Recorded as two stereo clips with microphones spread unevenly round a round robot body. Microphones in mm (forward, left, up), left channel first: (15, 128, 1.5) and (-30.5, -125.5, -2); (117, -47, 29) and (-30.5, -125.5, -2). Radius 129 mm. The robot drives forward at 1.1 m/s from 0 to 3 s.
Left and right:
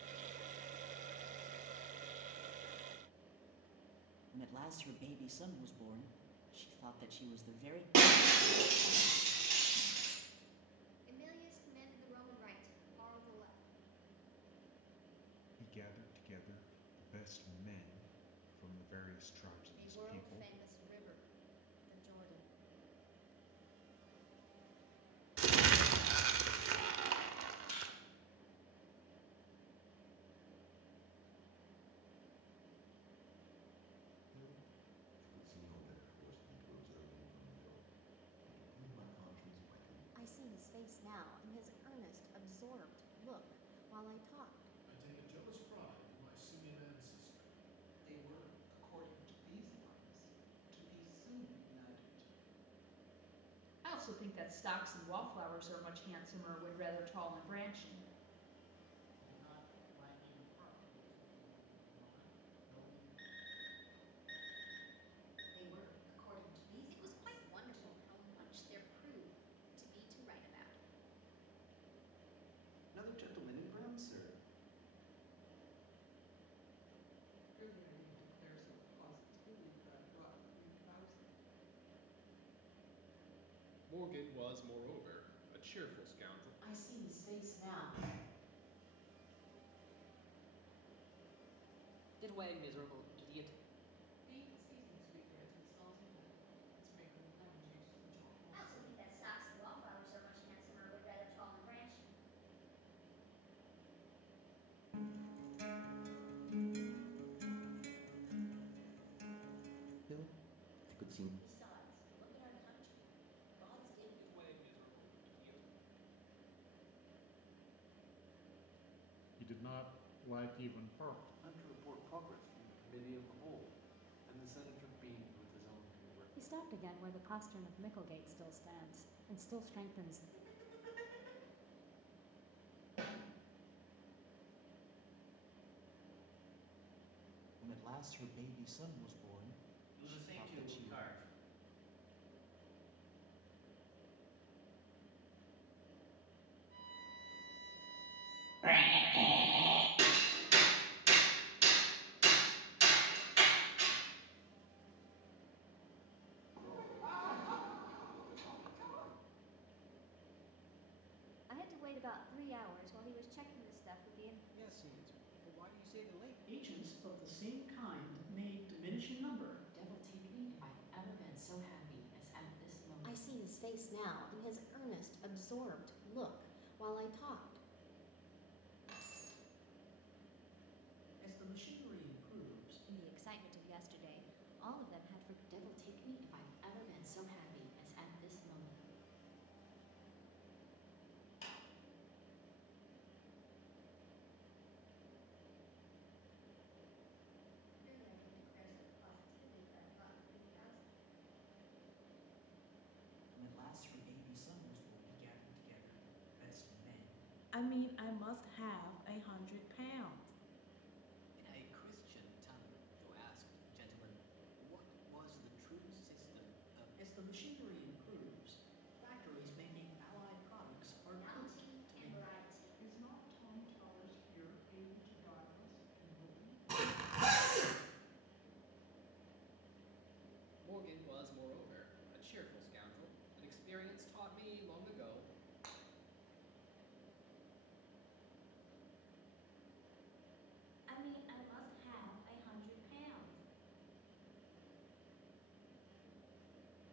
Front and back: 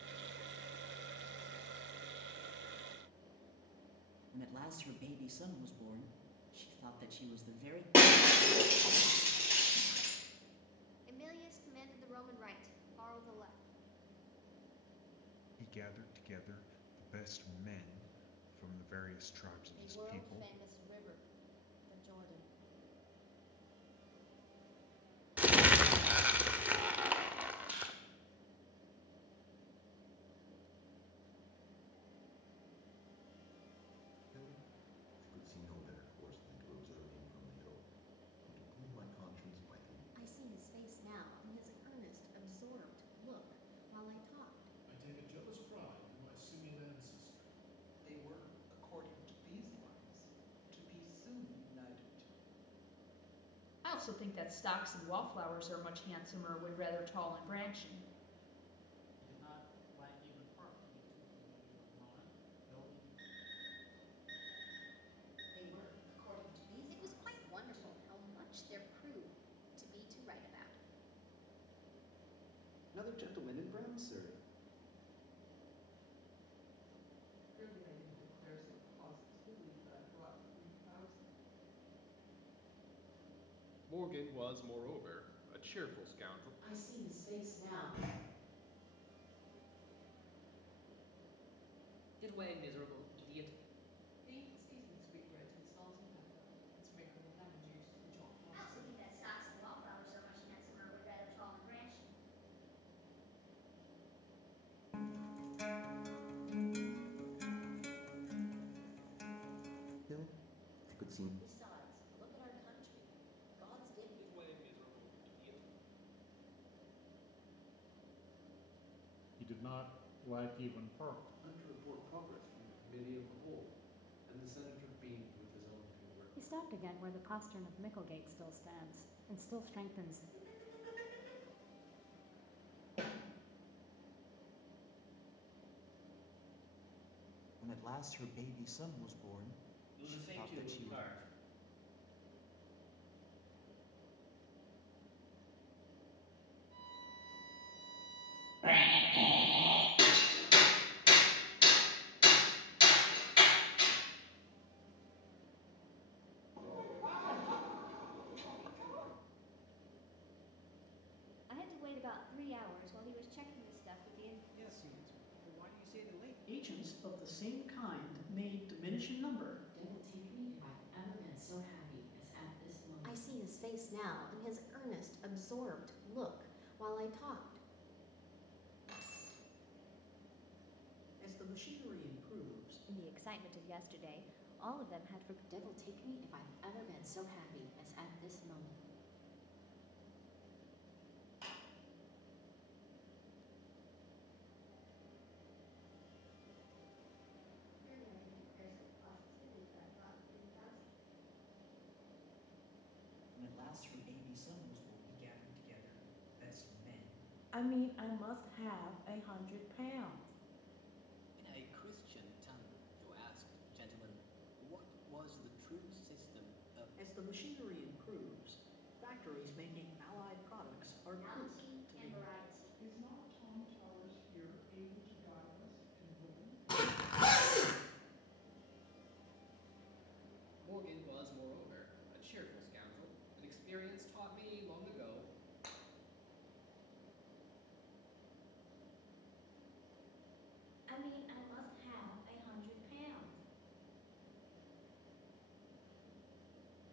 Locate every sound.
4.3 s a man speaking: 165° right, 0.9 m
7.9 s breaking glass: 75° right, 3 m
11.1 s a woman speaking: 85° right, 1.0 m
15.6 s a man speaking: 20° left, 0.6 m
19.8 s a woman speaking: 130° right, 1.1 m
25.4 s crumpling: 65° right, 0.7 m
27.7 s a camera shutter: 145° left, 2.5 m
34.3 s a man speaking: 45° right, 3 m
40.1 s a woman speaking: straight behind, 0.8 m
44.9 s a man speaking: 135° right, 2 m
48.0 s a woman speaking: 70° right, 4 m
53.8 s a woman speaking: 35° right, 1.4 m
59.2 s a man speaking: 60° right, 3 m
63.2 s an alarm clock: 165° left, 2 m
65.5 s a woman speaking: 125° right, 3.5 m
66.9 s a woman speaking: 90° right, 2.0 m
72.9 s a man speaking: 90° right, 2.0 m
77.6 s a woman speaking: 135° left, 2.5 m
83.9 s a man speaking: 100° right, 0.9 m
86.6 s a woman speaking: 160° left, 5.5 m
87.9 s a door slam: 140° right, 3 m
92.2 s a man speaking: 175° right, 1.3 m
94.2 s a woman speaking: 45° right, 4.5 m
98.5 s a woman speaking: 175° right, 4 m
104.9 s a guitar: 50° right, 0.9 m
110.1 s a man speaking: 145° right, 0.7 m
111.4 s a woman speaking: 85° right, 3.5 m
114.2 s a man speaking: 105° right, 2 m
119.4 s a man speaking: 85° left, 0.5 m
121.4 s a man speaking: straight behind, 1.8 m
126.4 s a woman speaking: 155° right, 0.6 m
130.3 s laughter: 130° right, 5 m
133.0 s a snare drum: 100° right, 4.5 m
137.6 s a man speaking: 45° right, 0.7 m
140.0 s a man speaking: 105° right, 3 m
146.7 s a violin: 150° right, 3 m
148.6 s a scream: 170° right, 0.6 m
150.0 s hammering: 35° right, 1.9 m
156.6 s laughter: 115° right, 1.6 m
161.5 s a woman speaking: 170° right, 1.0 m
164.5 s a man speaking: 165° right, 1.1 m
166.5 s a man speaking: 40° right, 2 m
169.7 s a woman speaking: 165° left, 6 m
173.0 s a woman speaking: 140° left, 1.0 m
178.9 s keys jangling: 135° right, 3 m
181.2 s a man speaking: 80° right, 4 m
182.9 s a woman speaking: 85° right, 0.9 m
185.5 s a woman speaking: 85° right, 2 m
191.4 s a clap: 145° left, 5 m
197.8 s a woman speaking: 135° left, 5 m
203.3 s a man speaking: 115° right, 3 m
205.1 s a man speaking: 125° right, 3 m
207.5 s a woman speaking: 110° left, 0.7 m
211.4 s a man speaking: 100° right, 1.4 m
217.0 s a man speaking: 75° right, 2 m
221.2 s a woman speaking: 145° left, 4 m
222.8 s a woman speaking: 145° left, 4.5 m
226.7 s a zipper: 35° right, 1.4 m
230.6 s a man speaking: 155° right, 1.6 m
235.6 s breaking glass: 100° right, 3.5 m
240.9 s a woman speaking: 120° right, 3.5 m